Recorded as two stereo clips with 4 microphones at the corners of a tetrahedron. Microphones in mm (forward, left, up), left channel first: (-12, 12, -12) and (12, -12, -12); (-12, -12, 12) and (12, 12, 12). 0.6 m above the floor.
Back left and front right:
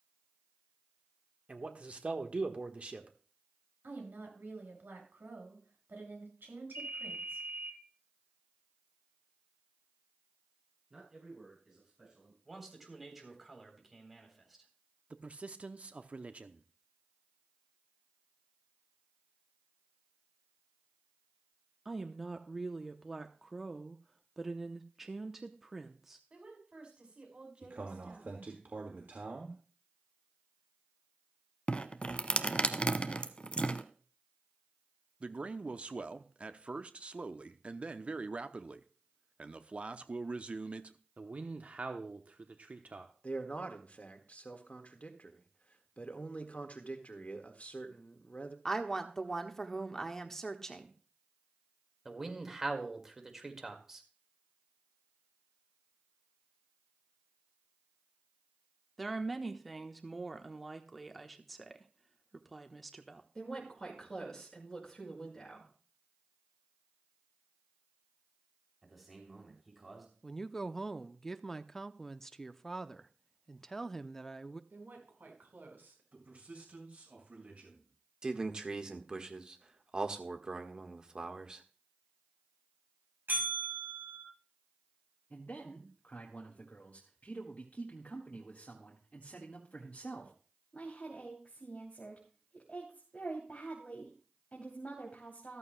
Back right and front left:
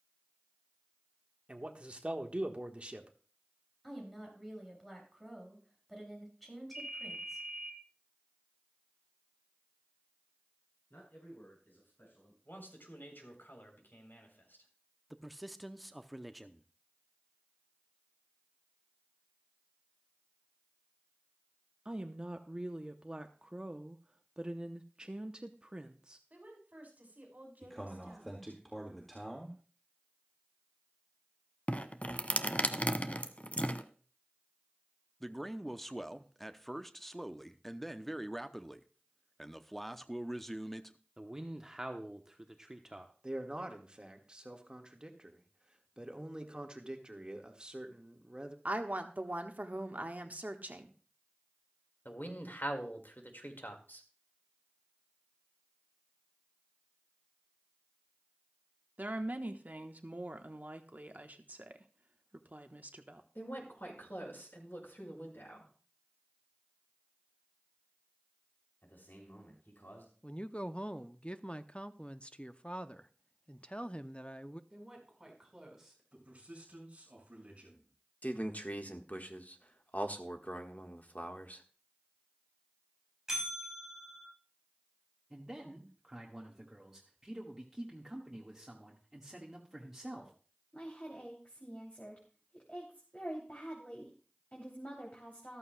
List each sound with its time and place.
1.5 s a man speaking: 5° right, 1.3 m
3.8 s a woman speaking: 45° right, 5.5 m
6.7 s a ringtone: 20° right, 3.5 m
10.9 s a man speaking: 120° right, 9 m
12.4 s a man speaking: 135° right, 3.5 m
15.1 s a man speaking: 45° right, 0.7 m
21.9 s a woman speaking: 25° left, 0.7 m
26.3 s a woman speaking: 5° left, 6 m
27.6 s a man speaking: 50° right, 1.7 m
31.7 s dripping: 175° right, 0.8 m
35.2 s a man speaking: 55° right, 0.7 m
41.2 s a man speaking: 25° right, 0.9 m
43.2 s a man speaking: 100° left, 1.6 m
48.6 s a woman speaking: 60° left, 1.2 m
52.0 s a man speaking: 125° right, 2.0 m
59.0 s a woman speaking: 45° left, 1.1 m
63.4 s a woman speaking: 150° right, 5.5 m
68.8 s a man speaking: 135° right, 3 m
70.2 s a woman speaking: 160° right, 0.6 m
74.7 s a woman speaking: 35° right, 5 m
76.1 s a man speaking: 10° right, 6.5 m
78.2 s a man speaking: 110° right, 1.4 m
83.3 s a bell: 35° right, 5 m
85.3 s a man speaking: 125° left, 1.5 m
90.7 s a woman speaking: straight behind, 3 m